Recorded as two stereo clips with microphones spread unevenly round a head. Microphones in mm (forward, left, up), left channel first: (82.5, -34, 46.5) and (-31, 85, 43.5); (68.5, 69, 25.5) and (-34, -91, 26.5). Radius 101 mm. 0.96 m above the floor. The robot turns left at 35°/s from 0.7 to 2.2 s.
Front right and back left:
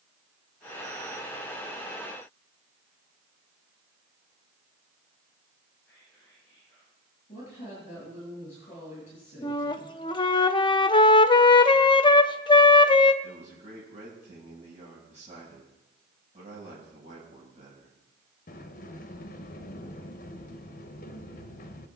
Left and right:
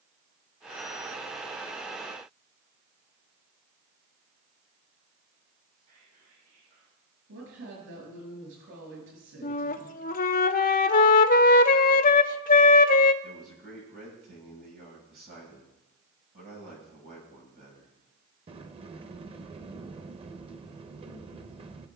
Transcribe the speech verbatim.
What had that woman who's crawling to say to him? There was a great red thing in the yard beside it, but I liked the white one better.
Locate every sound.
5.8 s whispering: 125° right, 7.5 m
7.3 s a woman speaking: 105° right, 7 m
9.4 s a flute: 15° left, 0.6 m
13.2 s a man speaking: 170° right, 5.5 m
18.5 s a sliding door: 65° right, 0.9 m